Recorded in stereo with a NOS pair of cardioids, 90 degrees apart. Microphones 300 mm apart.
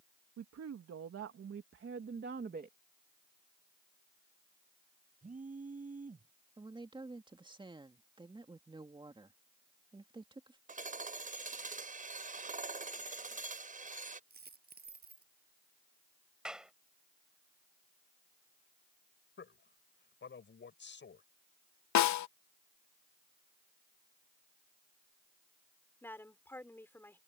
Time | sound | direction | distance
0.4 | a woman speaking | 60° right | ?
5.2 | a phone buzzing | 25° right | ?
6.6 | a woman speaking | 15° right | ?
10.7 | hammering | 25° right | ?
14.3 | a dropped coin | 30° right | ?
16.4 | a clap | straight ahead | ?
19.4 | a man speaking | 40° left | ?
21.9 | a snare drum | 70° left | ?
26.0 | a woman speaking | 5° left | ?